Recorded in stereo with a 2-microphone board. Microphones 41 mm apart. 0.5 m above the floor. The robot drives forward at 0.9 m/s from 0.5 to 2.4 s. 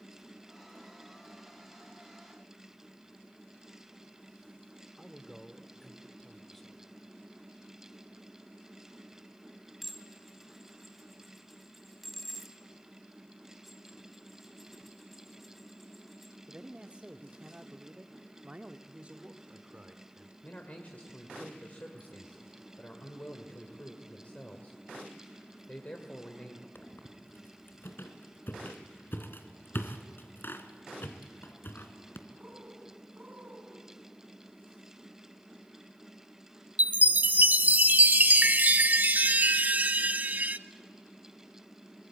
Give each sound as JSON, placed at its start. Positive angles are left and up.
{"t": 5.0, "sound": "a man speaking", "side_deg": 10, "distance_m": 1.2}
{"t": 9.8, "sound": "dishes clattering", "side_deg": -5, "distance_m": 2.5}
{"t": 16.5, "sound": "a man speaking", "side_deg": -30, "distance_m": 0.7}
{"t": 18.9, "sound": "a man speaking", "side_deg": -30, "distance_m": 1.7}
{"t": 20.4, "sound": "a man speaking", "side_deg": 40, "distance_m": 1.9}
{"t": 26.8, "sound": "a squeak", "side_deg": 60, "distance_m": 1.8}
{"t": 32.4, "sound": "a bird", "side_deg": -45, "distance_m": 4.5}
{"t": 36.8, "sound": "a chime", "side_deg": -45, "distance_m": 0.7}